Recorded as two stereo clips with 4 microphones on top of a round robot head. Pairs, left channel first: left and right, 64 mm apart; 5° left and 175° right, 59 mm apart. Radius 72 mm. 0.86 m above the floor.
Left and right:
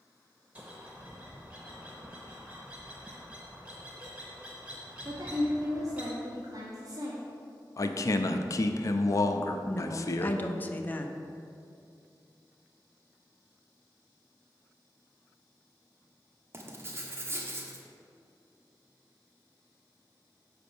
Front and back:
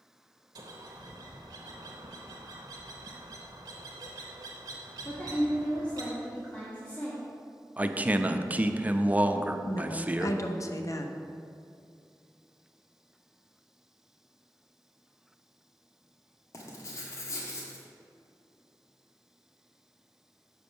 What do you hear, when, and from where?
0.6 s a bird: 165° right, 0.7 m
5.0 s a woman speaking: 65° right, 1.3 m
7.8 s a man speaking: 120° left, 0.6 m
9.7 s a woman speaking: 30° left, 0.9 m
16.5 s writing: 40° right, 1.2 m